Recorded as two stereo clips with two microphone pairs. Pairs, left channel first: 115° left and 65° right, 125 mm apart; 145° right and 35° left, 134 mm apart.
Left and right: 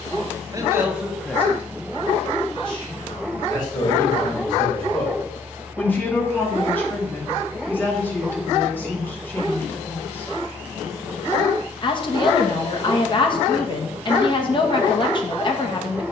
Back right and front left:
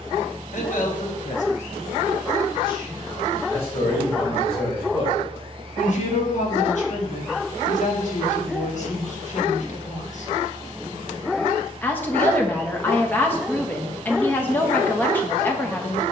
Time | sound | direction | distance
0.5 | a man speaking | 125° right | 1.3 m
3.5 | a man speaking | 175° left | 4 m
5.8 | a woman speaking | 170° right | 1.7 m
11.8 | a woman speaking | 145° left | 1.1 m